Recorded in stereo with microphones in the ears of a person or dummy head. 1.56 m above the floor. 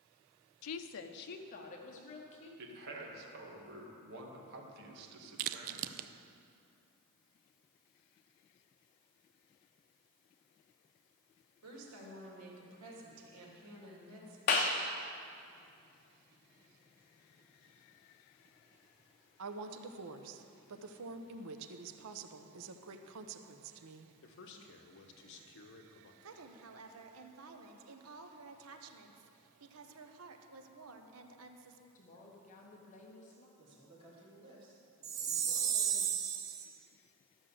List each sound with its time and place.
0.6 s a woman speaking: 80° left, 0.6 m; by 2.5 s 35° left (ahead or behind), 2 m
2.6 s a man speaking: 60° right (ahead or behind), 2 m
5.4 s a crack: 45° right (ahead or behind), 0.5 m
11.6 s a woman speaking: 85° right, 3 m
14.5 s a clap: 35° left (ahead or behind), 0.8 m
19.4 s a woman speaking: 75° right (ahead or behind), 0.9 m
24.2 s a man speaking: 65° left (ahead or behind), 1.2 m
26.2 s a woman speaking: 85° right, 1.1 m
31.9 s a woman speaking: 40° left (ahead or behind), 1.1 m
33.6 s a man speaking: 25° right (ahead or behind), 4.5 m
35.0 s a chime: 40° right (ahead or behind), 1.5 m